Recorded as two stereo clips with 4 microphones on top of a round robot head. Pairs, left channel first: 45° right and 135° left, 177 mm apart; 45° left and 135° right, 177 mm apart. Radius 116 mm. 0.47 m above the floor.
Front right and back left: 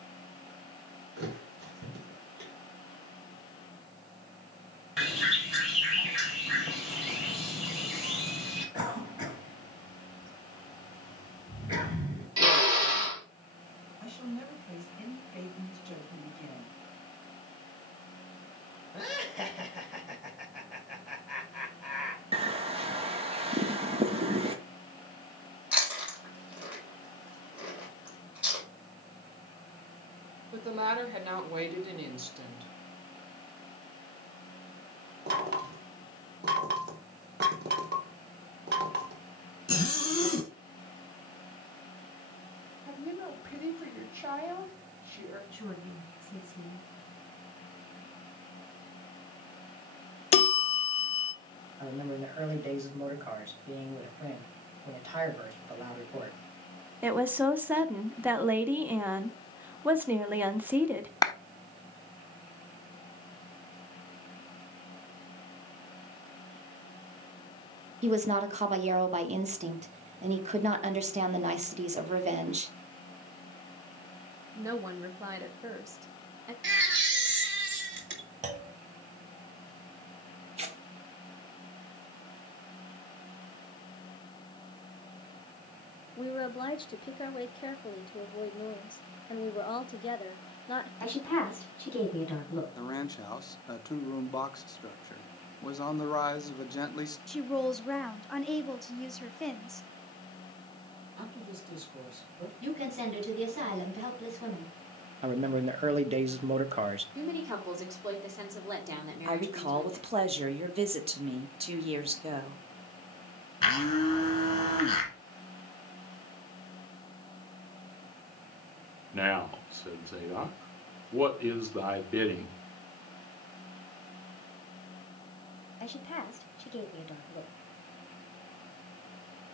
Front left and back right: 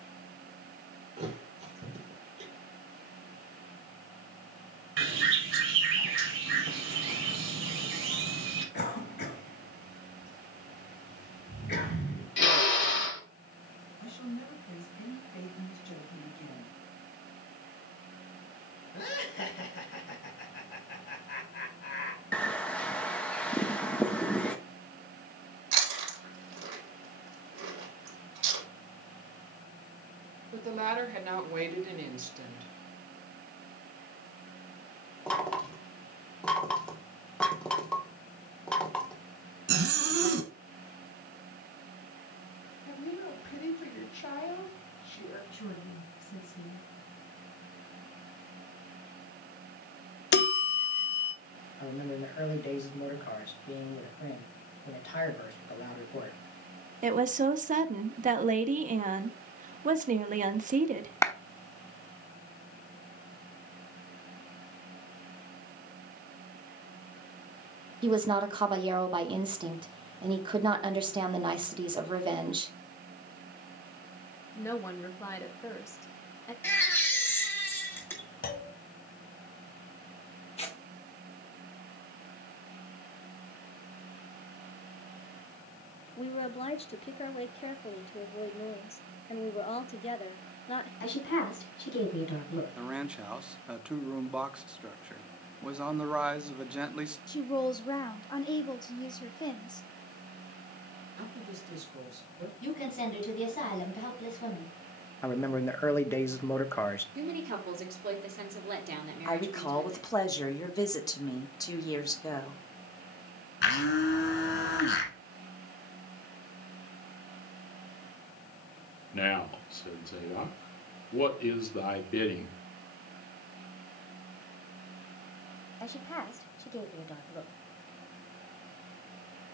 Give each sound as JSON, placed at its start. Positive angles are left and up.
{"t": 1.2, "sound": "a thud", "azimuth_deg": 170, "distance_m": 2.5}
{"t": 5.0, "sound": "a bird", "azimuth_deg": -135, "distance_m": 2.5}
{"t": 8.7, "sound": "a cough", "azimuth_deg": 65, "distance_m": 5.0}
{"t": 12.4, "sound": "a drill", "azimuth_deg": 65, "distance_m": 4.0}
{"t": 14.0, "sound": "a woman speaking", "azimuth_deg": 45, "distance_m": 4.5}
{"t": 18.9, "sound": "laughter", "azimuth_deg": 50, "distance_m": 3.5}
{"t": 22.3, "sound": "a bird", "azimuth_deg": 120, "distance_m": 1.3}
{"t": 25.7, "sound": "chewing", "azimuth_deg": -140, "distance_m": 3.0}
{"t": 30.5, "sound": "a woman speaking", "azimuth_deg": -170, "distance_m": 2.0}
{"t": 35.3, "sound": "knocking", "azimuth_deg": 130, "distance_m": 1.6}
{"t": 39.7, "sound": "a zipper", "azimuth_deg": -110, "distance_m": 1.7}
{"t": 42.9, "sound": "a woman speaking", "azimuth_deg": 60, "distance_m": 2.5}
{"t": 45.5, "sound": "a woman speaking", "azimuth_deg": 40, "distance_m": 3.5}
{"t": 50.3, "sound": "a bell", "azimuth_deg": 15, "distance_m": 0.8}
{"t": 51.8, "sound": "a man speaking", "azimuth_deg": 65, "distance_m": 4.0}
{"t": 57.0, "sound": "a woman speaking", "azimuth_deg": -150, "distance_m": 0.9}
{"t": 61.2, "sound": "a clap", "azimuth_deg": -5, "distance_m": 1.0}
{"t": 68.0, "sound": "a woman speaking", "azimuth_deg": 170, "distance_m": 1.3}
{"t": 74.5, "sound": "a woman speaking", "azimuth_deg": 95, "distance_m": 1.2}
{"t": 76.6, "sound": "a baby crying", "azimuth_deg": 125, "distance_m": 1.9}
{"t": 78.4, "sound": "a clunk", "azimuth_deg": 85, "distance_m": 0.9}
{"t": 80.6, "sound": "tearing paper", "azimuth_deg": 90, "distance_m": 1.6}
{"t": 86.2, "sound": "a woman speaking", "azimuth_deg": 5, "distance_m": 0.9}
{"t": 91.0, "sound": "a woman speaking", "azimuth_deg": 35, "distance_m": 3.5}
{"t": 92.8, "sound": "a man speaking", "azimuth_deg": -60, "distance_m": 0.8}
{"t": 97.3, "sound": "a woman speaking", "azimuth_deg": 40, "distance_m": 0.9}
{"t": 101.2, "sound": "a man speaking", "azimuth_deg": -165, "distance_m": 3.0}
{"t": 102.6, "sound": "a woman speaking", "azimuth_deg": 85, "distance_m": 3.5}
{"t": 105.2, "sound": "a man speaking", "azimuth_deg": 115, "distance_m": 0.9}
{"t": 107.2, "sound": "a woman speaking", "azimuth_deg": -155, "distance_m": 2.5}
{"t": 109.2, "sound": "a woman speaking", "azimuth_deg": 105, "distance_m": 1.4}
{"t": 113.6, "sound": "a blender", "azimuth_deg": 25, "distance_m": 2.0}
{"t": 119.1, "sound": "a man speaking", "azimuth_deg": 60, "distance_m": 1.6}
{"t": 125.8, "sound": "a woman speaking", "azimuth_deg": -20, "distance_m": 1.1}